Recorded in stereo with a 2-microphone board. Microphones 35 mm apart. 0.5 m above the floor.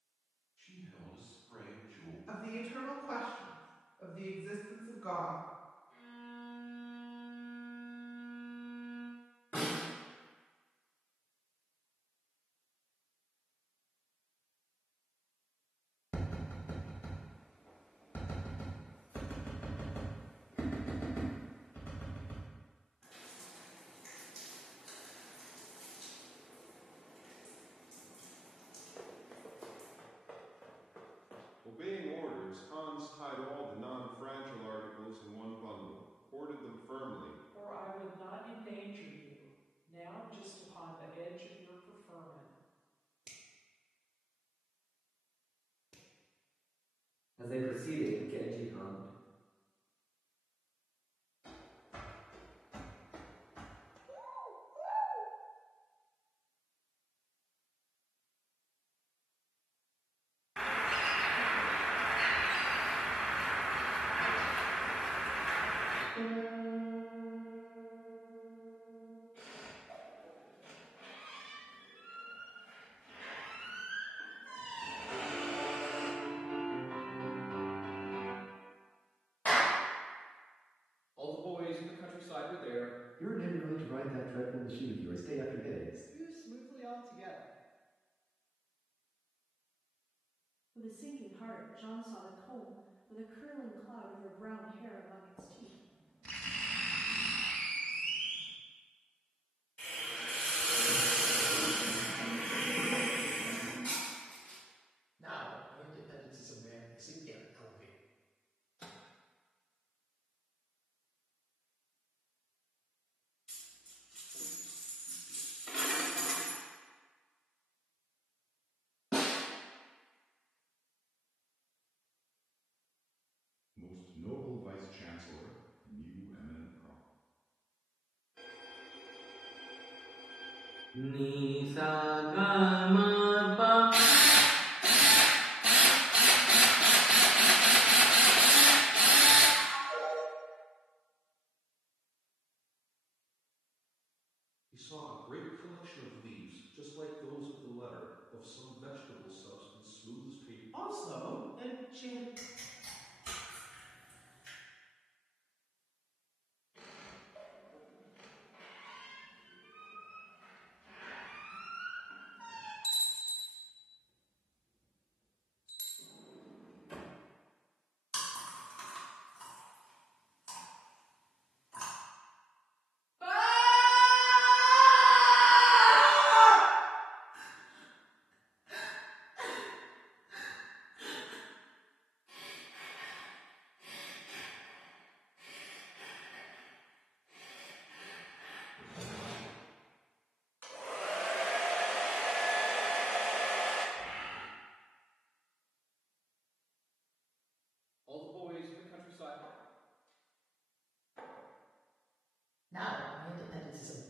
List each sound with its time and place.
0.6 s a man speaking: 65° left (ahead or behind), 1.9 m
2.3 s a woman speaking: 50° left (ahead or behind), 1.7 m
5.9 s a violin: 15° left (ahead or behind), 1.4 m
9.5 s a snare drum: 55° left (ahead or behind), 1.9 m
16.1 s tapping: 85° left, 0.8 m
23.0 s dripping: 15° left (ahead or behind), 1.1 m
29.0 s running footsteps: 5° left (ahead or behind), 0.8 m; by 31.5 s 80° left, 2.5 m
31.6 s a man speaking: 20° right (ahead or behind), 0.7 m
37.5 s a woman speaking: 60° left (ahead or behind), 1.7 m
43.3 s a finger snap: 5° right (ahead or behind), 0.8 m
47.4 s a man speaking: 40° left (ahead or behind), 1.3 m
51.5 s running footsteps: 70° left (ahead or behind), 1.6 m; by 54.0 s 20° left (ahead or behind), 0.9 m
54.1 s a bird: 40° right (ahead or behind), 0.5 m
60.6 s a bird: 5° right (ahead or behind), 0.7 m
66.2 s a piano: 40° left (ahead or behind), 1.0 m
69.3 s a squeak: 65° left (ahead or behind), 1.7 m
75.1 s a piano: 15° right (ahead or behind), 0.8 m
79.5 s a clap: 50° left (ahead or behind), 1.3 m
81.2 s a man speaking: 30° left (ahead or behind), 1.0 m
83.2 s a man speaking: 30° right (ahead or behind), 0.9 m
86.1 s a woman speaking: 20° left (ahead or behind), 0.9 m
90.8 s a woman speaking: 10° left (ahead or behind), 0.7 m
95.4 s writing: 50° left (ahead or behind), 0.5 m
99.8 s a hiss: 55° left (ahead or behind), 1.2 m
103.8 s breaking glass: 50° left (ahead or behind), 1.2 m
105.2 s a man speaking: 15° left (ahead or behind), 1.3 m
108.8 s a microwave: 40° left (ahead or behind), 0.5 m
113.5 s a dropped coin: 25° left (ahead or behind), 0.8 m
119.1 s a snare drum: 25° left (ahead or behind), 1.6 m
123.8 s a man speaking: 15° right (ahead or behind), 1.2 m
128.4 s a violin: 10° left (ahead or behind), 0.5 m
130.9 s singing: 20° right (ahead or behind), 0.8 m
133.9 s a drill: 35° right (ahead or behind), 0.6 m
139.6 s a ringtone: 35° left (ahead or behind), 1.5 m
144.7 s a man speaking: 5° left (ahead or behind), 1.0 m
150.7 s a woman speaking: 5° left (ahead or behind), 1.1 m
152.4 s a pop: 45° left (ahead or behind), 1.8 m
156.8 s a squeak: 40° left (ahead or behind), 0.9 m
162.8 s a bell: 35° left (ahead or behind), 0.8 m
166.0 s a sliding door: 5° left (ahead or behind), 0.5 m
168.1 s chewing: 35° left (ahead or behind), 1.1 m
173.2 s a shout: 30° left (ahead or behind), 1.3 m
177.3 s crying: 5° right (ahead or behind), 0.7 m
182.3 s breathing: 30° left (ahead or behind), 0.8 m
188.8 s a drawer: 30° left (ahead or behind), 1.3 m
190.6 s a hair dryer: 80° left, 1.2 m
193.9 s a bird: 30° left (ahead or behind), 0.8 m
198.1 s a man speaking: 20° right (ahead or behind), 0.7 m
199.4 s a clink: 40° left (ahead or behind), 0.5 m
202.7 s a man speaking: 40° right (ahead or behind), 1.2 m